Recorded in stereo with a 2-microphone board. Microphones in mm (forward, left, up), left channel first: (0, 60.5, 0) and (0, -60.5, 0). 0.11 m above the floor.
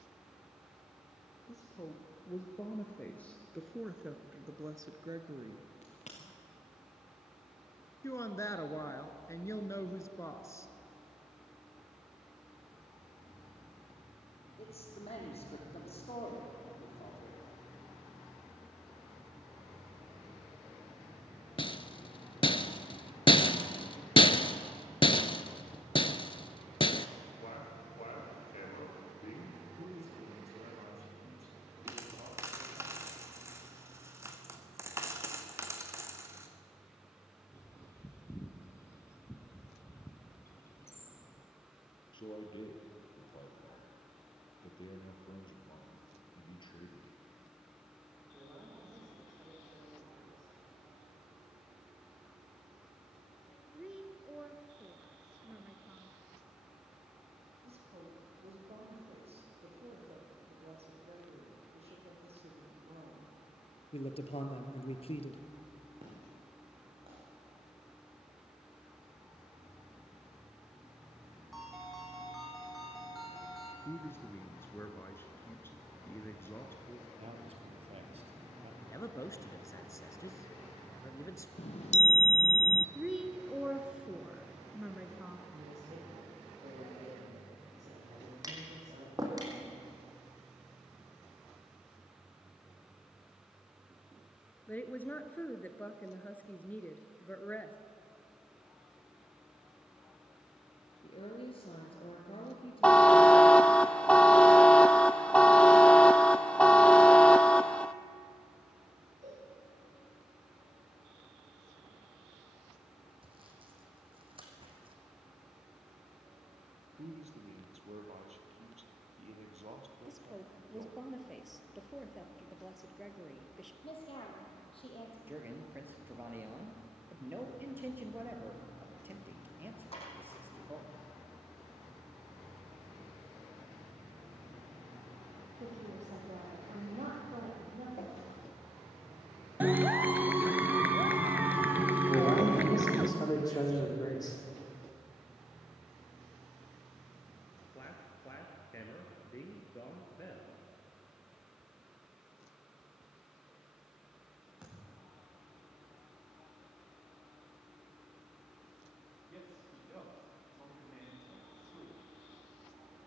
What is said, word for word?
This pope was Boniface, the fourth after the Blessed Gregory. Chew on that a while, and you'll know who's boss. It's the manuscript of a story, So I did, replied Mark, but they are now friends of mine, and you traded. Three or four, murmured Tom. This pope was Boniface, the fourth of the Blessed Gregory, bishop of the city of Rome. We looked upon them and we pleaded. Food is the means whereby to keep the inexhaustible powers of Christ. I never boasted of his ancestors. Never even Three or four, murmured Tom. But it was not food that Buck and the Huskies needed, but rest. The earliest signs of ornithology Food is the means whereby to keep the inexhaustible. This pope was Boniface, the fourth after the Blessed Gregory, Bishop. Miss Gowan, she answered. Jurgen, Prince Travanion, had no intention whatever of attempting to answer the sixty-four. Fifty or some water. I'm not frightened, no. This hundred treasure of grace. Flash, flash, hammer, ding, dong, bell. Yes, he does. As long as the man tells the truth.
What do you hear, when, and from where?
1.5 s a woman speaking: 30° left (ahead or behind), 2.5 m; by 5.7 s 40° right (ahead or behind), 1.6 m
5.8 s a crack: 75° left (ahead or behind), 4 m
8.0 s a woman speaking: 25° left (ahead or behind), 1.2 m
14.6 s a man speaking: 55° left (ahead or behind), 5 m
21.6 s a rattle: 45° left (ahead or behind), 0.7 m
27.4 s a man speaking: 65° left (ahead or behind), 6.5 m
29.8 s a man speaking: 60° right (ahead or behind), 8 m
31.9 s a dropped coin: 20° right (ahead or behind), 2.5 m
37.5 s a bird: 20° left (ahead or behind), 2 m
42.1 s a man speaking: 40° left (ahead or behind), 2.5 m
48.3 s a man speaking: 5° right (ahead or behind), 9 m
53.7 s a woman speaking: 5° right (ahead or behind), 1.3 m
57.6 s a woman speaking: 55° right (ahead or behind), 5.5 m
63.9 s a man speaking: 55° left (ahead or behind), 2.0 m
66.0 s an explosion: 45° right (ahead or behind), 7 m
71.5 s a ringtone: centre (ahead or behind), 4.5 m
73.8 s a man speaking: 20° left (ahead or behind), 1.2 m
77.2 s a man speaking: 55° right (ahead or behind), 2.5 m
78.8 s a man speaking: 25° left (ahead or behind), 1.2 m
81.6 s a chime: 65° left (ahead or behind), 0.7 m
83.0 s a woman speaking: 10° right (ahead or behind), 1.3 m
85.5 s a man speaking: 70° right (ahead or behind), 7.5 m
88.4 s tapping: 30° right (ahead or behind), 4 m
94.7 s a woman speaking: 15° left (ahead or behind), 1.3 m
101.0 s a woman speaking: 50° left (ahead or behind), 2.5 m
102.8 s a buzzer: 10° left (ahead or behind), 0.6 m
109.2 s a cowbell: 70° right (ahead or behind), 9 m
113.2 s sawing: 45° right (ahead or behind), 3 m
117.0 s a man speaking: 65° right (ahead or behind), 2.5 m
120.0 s a woman speaking: centre (ahead or behind), 2 m
123.8 s a woman speaking: 50° left (ahead or behind), 4.5 m
125.3 s a man speaking: 15° right (ahead or behind), 2.5 m
129.9 s dishes clattering: 50° left (ahead or behind), 3.5 m
135.6 s a woman speaking: 70° right (ahead or behind), 4.5 m
138.0 s dripping: 75° left (ahead or behind), 5 m
139.6 s a clap: 15° right (ahead or behind), 1.0 m
142.1 s a man speaking: 30° left (ahead or behind), 5.5 m
147.8 s a man speaking: 20° left (ahead or behind), 2 m
154.6 s a thud: 5° right (ahead or behind), 7 m
159.3 s a man speaking: 5° right (ahead or behind), 7 m